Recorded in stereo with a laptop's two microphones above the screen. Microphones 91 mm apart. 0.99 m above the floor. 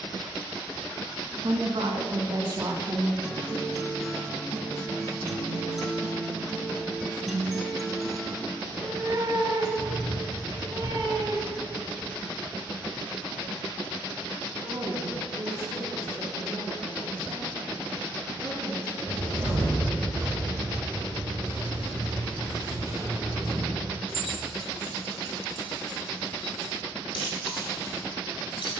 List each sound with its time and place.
1.4 s a woman speaking: 65° right (ahead or behind), 1.5 m; by 3.1 s 30° right (ahead or behind), 0.9 m
3.2 s a guitar: centre (ahead or behind), 1.0 m
8.6 s a cat meowing: 45° right (ahead or behind), 1.3 m
14.6 s a woman speaking: 50° right (ahead or behind), 1.9 m
19.1 s a cupboard door: 35° right (ahead or behind), 2 m
24.1 s keys jangling: 75° right (ahead or behind), 2.5 m
27.1 s chewing: 60° left (ahead or behind), 2 m